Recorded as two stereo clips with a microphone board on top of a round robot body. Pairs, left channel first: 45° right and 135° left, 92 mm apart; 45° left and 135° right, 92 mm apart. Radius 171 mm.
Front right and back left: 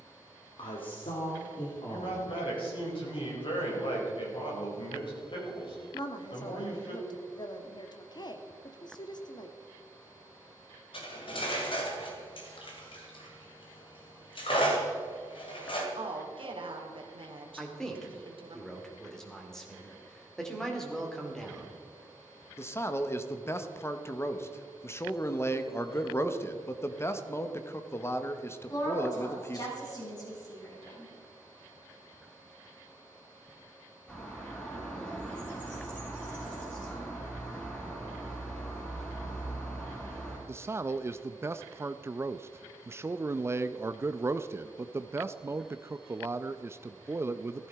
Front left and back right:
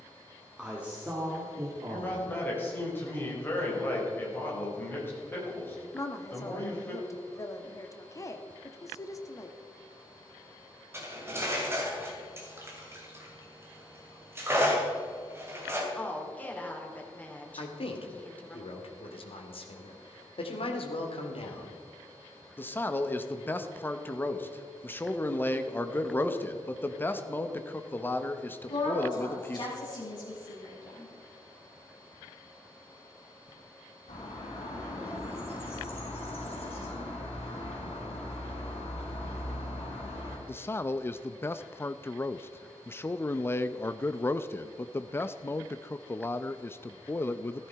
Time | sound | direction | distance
0.6 | a man speaking | 55° right | 2.5 m
1.9 | a man speaking | 20° right | 5 m
5.9 | a woman speaking | 10° right | 1.6 m
10.9 | cutlery clinking | 70° right | 2.5 m
15.9 | a woman speaking | 120° left | 2.5 m
17.6 | a man speaking | 40° left | 2.5 m
22.6 | a man speaking | 5° right | 1.3 m
28.7 | a woman speaking | 5° left | 6.5 m
34.1 | a bird | 35° left | 4.5 m
40.5 | a man speaking | 95° left | 0.6 m